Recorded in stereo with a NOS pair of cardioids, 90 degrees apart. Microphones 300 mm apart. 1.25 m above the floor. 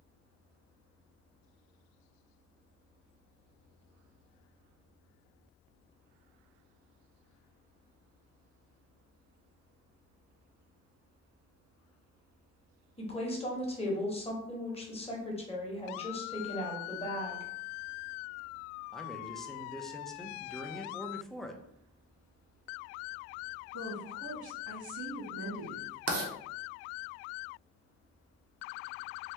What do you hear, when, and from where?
13.0 s a woman speaking: 20° left, 1.1 m
18.9 s a man speaking: straight ahead, 0.5 m
23.7 s a woman speaking: 70° right, 1.6 m
26.1 s writing: 50° right, 0.9 m